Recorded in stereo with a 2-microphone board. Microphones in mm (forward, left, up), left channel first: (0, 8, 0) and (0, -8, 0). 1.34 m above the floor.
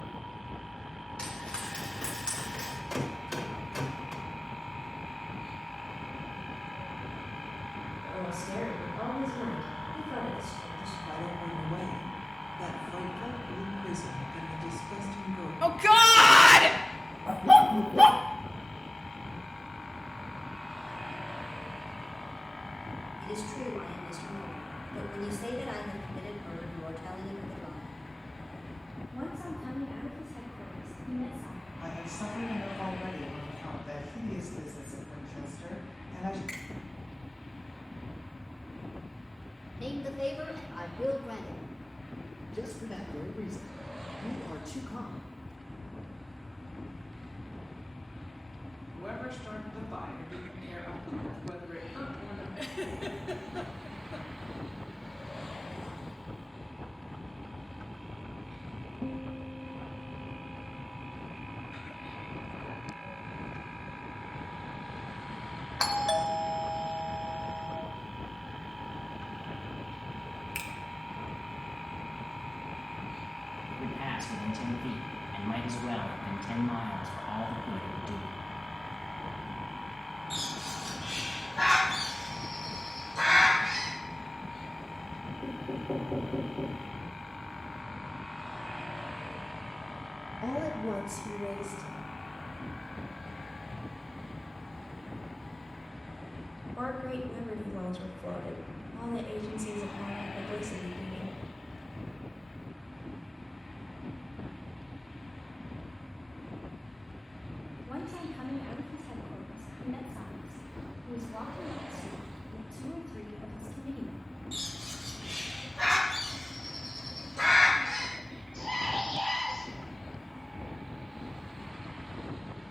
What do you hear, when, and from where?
1.2 s frying: 65° left (ahead or behind), 5 m
2.5 s a rattle: 10° right (ahead or behind), 1.2 m
8.0 s a woman speaking: 5° left (ahead or behind), 3.5 m
11.1 s a woman speaking: 20° right (ahead or behind), 3.5 m
15.6 s a shout: 20° right (ahead or behind), 0.7 m
17.3 s a dog barking: 45° right (ahead or behind), 0.9 m
23.2 s a woman speaking: 30° right (ahead or behind), 3.5 m
29.1 s a woman speaking: centre (ahead or behind), 2.5 m
31.8 s a woman speaking: 45° left (ahead or behind), 7 m
36.5 s a finger snap: 75° left (ahead or behind), 2 m
39.8 s a woman speaking: 25° left (ahead or behind), 3 m
42.5 s a man speaking: 80° left, 2.5 m
48.9 s a woman speaking: 50° left (ahead or behind), 3.5 m
52.5 s a giggle: 40° left (ahead or behind), 1.5 m
59.0 s a guitar: 20° right (ahead or behind), 0.6 m
65.8 s a doorbell: 55° right (ahead or behind), 1.1 m
70.5 s a finger snap: 15° left (ahead or behind), 1.2 m
73.7 s a man speaking: 65° left (ahead or behind), 1.9 m
80.3 s a bird: 30° left (ahead or behind), 3 m
85.4 s knocking: 5° right (ahead or behind), 0.9 m
90.4 s a woman speaking: 5° left (ahead or behind), 2 m
96.8 s a woman speaking: 30° right (ahead or behind), 3 m
107.8 s a woman speaking: 80° left, 2 m
114.5 s a bird: 35° left (ahead or behind), 2.5 m
118.5 s a scream: 80° left, 6 m